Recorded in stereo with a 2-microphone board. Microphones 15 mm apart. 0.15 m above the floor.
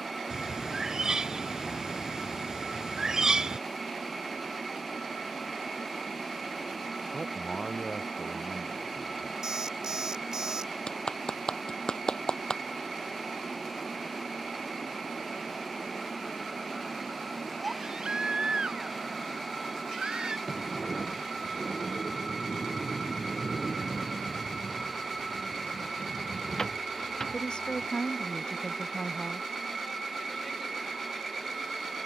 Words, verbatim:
What Mario three? It is very kind of you to think of my heart.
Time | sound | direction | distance
0.3 | a bird | 50° right (ahead or behind) | ?
7.1 | a man speaking | 70° left (ahead or behind) | ?
9.4 | an alarm clock | 40° right (ahead or behind) | ?
10.9 | a clap | 70° left (ahead or behind) | ?
17.6 | a baby crying | 75° right (ahead or behind) | ?
20.5 | a sliding door | 30° left (ahead or behind) | ?
27.3 | a woman speaking | 75° left (ahead or behind) | ?